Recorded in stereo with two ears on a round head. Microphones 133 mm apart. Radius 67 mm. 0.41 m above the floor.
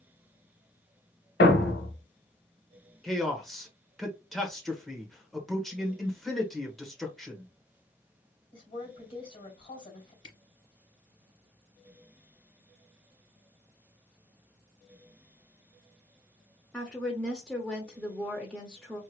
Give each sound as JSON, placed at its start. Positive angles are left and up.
{"t": 1.4, "sound": "a thud", "side_deg": 80, "distance_m": 1.2}
{"t": 3.0, "sound": "a man speaking", "side_deg": 0, "distance_m": 1.2}
{"t": 8.5, "sound": "a woman speaking", "side_deg": 35, "distance_m": 3.0}
{"t": 10.2, "sound": "a camera shutter", "side_deg": 30, "distance_m": 2.5}
{"t": 16.7, "sound": "a woman speaking", "side_deg": 5, "distance_m": 0.8}